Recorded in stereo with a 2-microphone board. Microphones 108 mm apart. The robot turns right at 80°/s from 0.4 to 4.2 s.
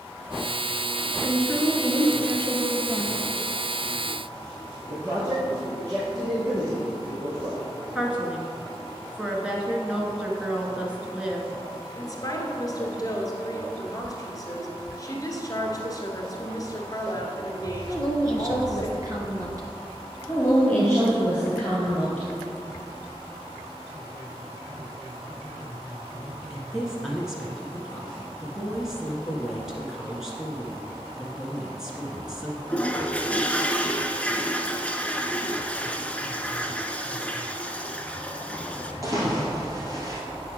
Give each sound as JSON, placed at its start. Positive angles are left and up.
{"t": 1.2, "sound": "a woman speaking", "side_deg": 0, "distance_m": 1.1}
{"t": 4.9, "sound": "a man speaking", "side_deg": -45, "distance_m": 3.0}
{"t": 8.0, "sound": "a woman speaking", "side_deg": -10, "distance_m": 1.4}
{"t": 12.0, "sound": "a woman speaking", "side_deg": 35, "distance_m": 1.5}
{"t": 17.9, "sound": "a woman speaking", "side_deg": -35, "distance_m": 1.6}
{"t": 20.3, "sound": "a woman speaking", "side_deg": 5, "distance_m": 2.5}
{"t": 26.5, "sound": "a woman speaking", "side_deg": -5, "distance_m": 1.6}
{"t": 32.7, "sound": "a toilet flushing", "side_deg": 15, "distance_m": 0.6}
{"t": 39.0, "sound": "a splash", "side_deg": -35, "distance_m": 2.5}